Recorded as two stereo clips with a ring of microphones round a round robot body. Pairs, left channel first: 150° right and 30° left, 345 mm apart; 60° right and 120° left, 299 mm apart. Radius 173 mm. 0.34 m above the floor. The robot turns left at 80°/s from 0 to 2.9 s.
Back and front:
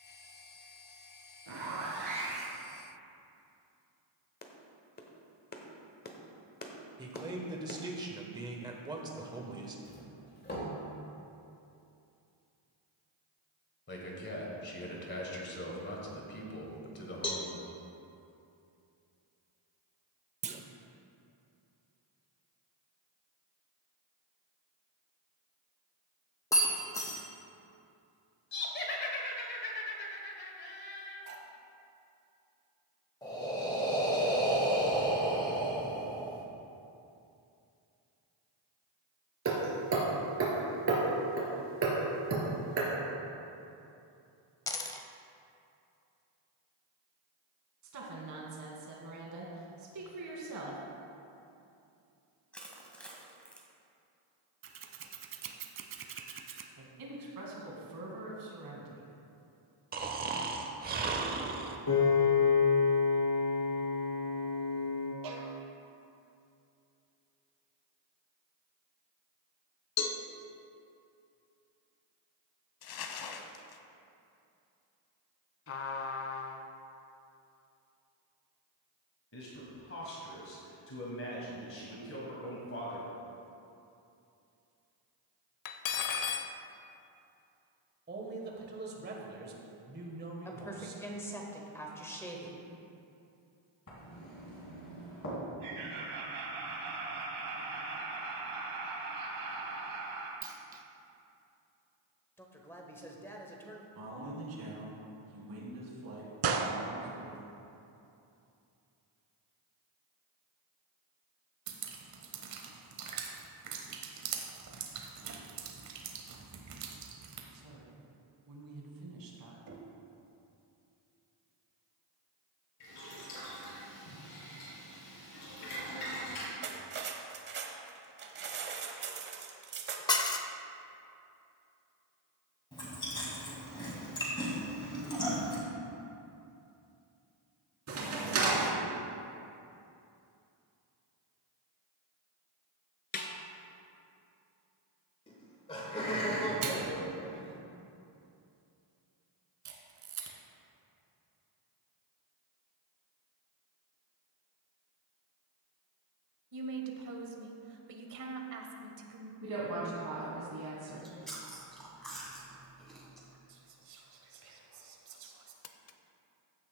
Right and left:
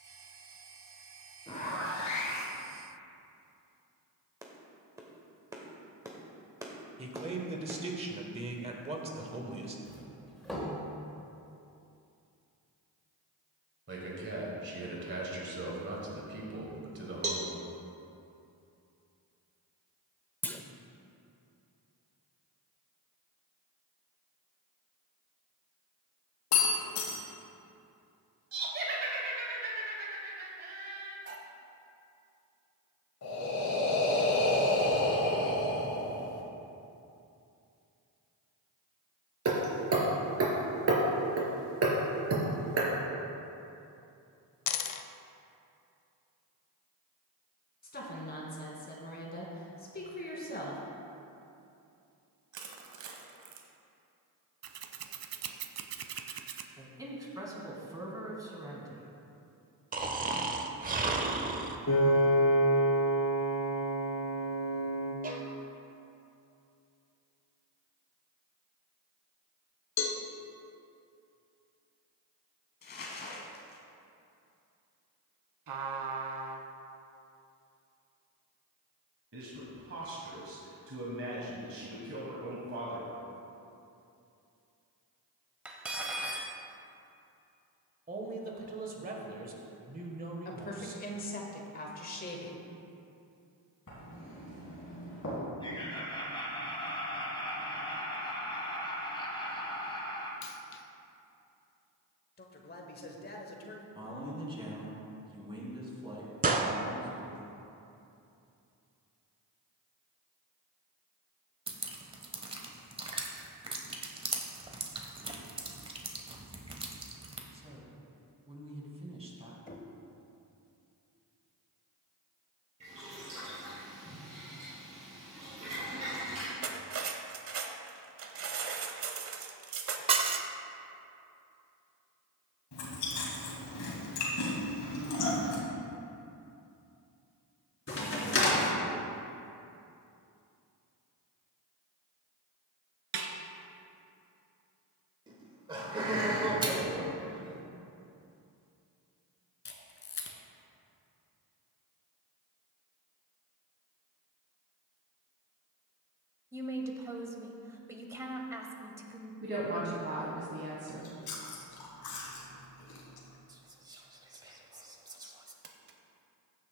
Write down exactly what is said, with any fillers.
He claimed the distinction of being at once the homeliest. Like a cat, she had attached herself not to the people, but to the home. Stuff and nonsense, said Miranda. Speak for yourself. An inexpressible fervor of serenity. It is preposterous to imagine that she would kill her own father. Only the pitiless revelers knew no remorse. A perfect antiseptic after shaving. Doctor Gladby says Dad is a turn. Following the channel, he winged his flight. You may depose me, but you cannot ask me to con- We don't want you back, was the answer.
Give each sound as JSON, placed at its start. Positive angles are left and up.
{"t": 1.5, "sound": "a zipper", "azimuth_deg": 15, "distance_m": 2.0}
{"t": 4.4, "sound": "a clap", "azimuth_deg": -175, "distance_m": 1.1}
{"t": 7.0, "sound": "a man speaking", "azimuth_deg": 90, "distance_m": 1.2}
{"t": 9.8, "sound": "a doorbell", "azimuth_deg": -150, "distance_m": 2.0}
{"t": 13.9, "sound": "a man speaking", "azimuth_deg": 160, "distance_m": 1.8}
{"t": 17.2, "sound": "a cowbell", "azimuth_deg": 155, "distance_m": 1.2}
{"t": 20.4, "sound": "a clunk", "azimuth_deg": 10, "distance_m": 0.7}
{"t": 26.5, "sound": "breaking glass", "azimuth_deg": -70, "distance_m": 2.0}
{"t": 28.5, "sound": "laughter", "azimuth_deg": 165, "distance_m": 1.6}
{"t": 31.3, "sound": "cutlery clinking", "azimuth_deg": 75, "distance_m": 1.4}
{"t": 33.2, "sound": "breathing", "azimuth_deg": -75, "distance_m": 1.8}
{"t": 39.5, "sound": "hammering", "azimuth_deg": 80, "distance_m": 2.5}
{"t": 44.7, "sound": "a dropped coin", "azimuth_deg": -70, "distance_m": 0.6}
{"t": 47.8, "sound": "a woman speaking", "azimuth_deg": -5, "distance_m": 3.0}
{"t": 52.5, "sound": "crushing", "azimuth_deg": 125, "distance_m": 1.3}
{"t": 54.6, "sound": "scissors", "azimuth_deg": 85, "distance_m": 0.8}
{"t": 56.8, "sound": "a man speaking", "azimuth_deg": 45, "distance_m": 3.0}
{"t": 59.9, "sound": "snoring", "azimuth_deg": 75, "distance_m": 0.9}
{"t": 61.9, "sound": "a piano", "azimuth_deg": -110, "distance_m": 1.8}
{"t": 65.2, "sound": "a violin", "azimuth_deg": 60, "distance_m": 1.6}
{"t": 70.0, "sound": "a cowbell", "azimuth_deg": -105, "distance_m": 1.0}
{"t": 72.8, "sound": "crumpling", "azimuth_deg": -125, "distance_m": 0.8}
{"t": 75.7, "sound": "a trumpet", "azimuth_deg": 155, "distance_m": 0.8}
{"t": 79.3, "sound": "a man speaking", "azimuth_deg": 165, "distance_m": 1.8}
{"t": 85.7, "sound": "cutlery clinking", "azimuth_deg": -155, "distance_m": 0.6}
{"t": 88.1, "sound": "a man speaking", "azimuth_deg": 75, "distance_m": 1.8}
{"t": 90.5, "sound": "a woman speaking", "azimuth_deg": -75, "distance_m": 1.3}
{"t": 93.9, "sound": "writing", "azimuth_deg": -110, "distance_m": 3.5}
{"t": 95.6, "sound": "laughter", "azimuth_deg": 10, "distance_m": 3.0}
{"t": 100.4, "sound": "a dropped coin", "azimuth_deg": -35, "distance_m": 1.2}
{"t": 102.4, "sound": "a man speaking", "azimuth_deg": -75, "distance_m": 1.1}
{"t": 104.0, "sound": "a man speaking", "azimuth_deg": 45, "distance_m": 4.0}
{"t": 106.4, "sound": "a gunshot", "azimuth_deg": 55, "distance_m": 0.9}
{"t": 111.7, "sound": "dripping", "azimuth_deg": 50, "distance_m": 1.4}
{"t": 117.5, "sound": "a woman speaking", "azimuth_deg": 50, "distance_m": 3.0}
{"t": 119.7, "sound": "knocking", "azimuth_deg": -5, "distance_m": 1.2}
{"t": 122.8, "sound": "boiling", "azimuth_deg": -170, "distance_m": 4.0}
{"t": 126.6, "sound": "cutlery clinking", "azimuth_deg": 85, "distance_m": 1.0}
{"t": 130.1, "sound": "dishes clattering", "azimuth_deg": 155, "distance_m": 0.5}
{"t": 132.7, "sound": "chewing", "azimuth_deg": -75, "distance_m": 3.0}
{"t": 137.9, "sound": "a crack", "azimuth_deg": -15, "distance_m": 3.0}
{"t": 143.1, "sound": "a snare drum", "azimuth_deg": 145, "distance_m": 1.1}
{"t": 145.3, "sound": "laughter", "azimuth_deg": 165, "distance_m": 1.3}
{"t": 146.6, "sound": "a microwave", "azimuth_deg": 50, "distance_m": 1.7}
{"t": 149.7, "sound": "a camera shutter", "azimuth_deg": -10, "distance_m": 1.6}
{"t": 156.5, "sound": "a woman speaking", "azimuth_deg": 40, "distance_m": 1.4}
{"t": 159.4, "sound": "a woman speaking", "azimuth_deg": 70, "distance_m": 2.0}
{"t": 160.9, "sound": "chewing", "azimuth_deg": -60, "distance_m": 2.0}
{"t": 163.5, "sound": "whispering", "azimuth_deg": 45, "distance_m": 1.6}
{"t": 165.6, "sound": "crumpling", "azimuth_deg": 175, "distance_m": 0.6}